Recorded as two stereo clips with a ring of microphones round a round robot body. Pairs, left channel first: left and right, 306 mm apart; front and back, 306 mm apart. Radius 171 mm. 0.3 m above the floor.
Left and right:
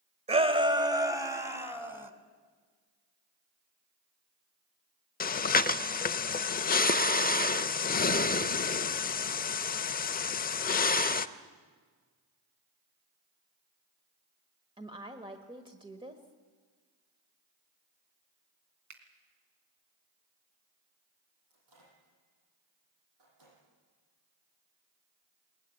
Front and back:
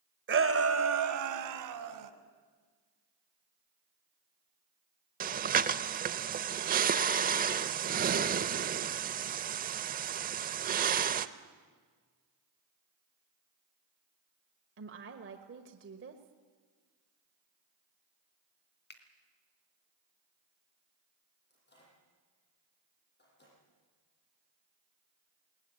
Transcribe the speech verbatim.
Am I likely to do this?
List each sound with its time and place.
0.3 s a shout: 150° right, 1.3 m; by 2.1 s 175° right, 3 m
5.2 s breathing: 135° left, 0.6 m
14.8 s a woman speaking: 155° right, 1.4 m
18.9 s a finger snap: 55° right, 3 m
21.5 s a microwave: 55° right, 9 m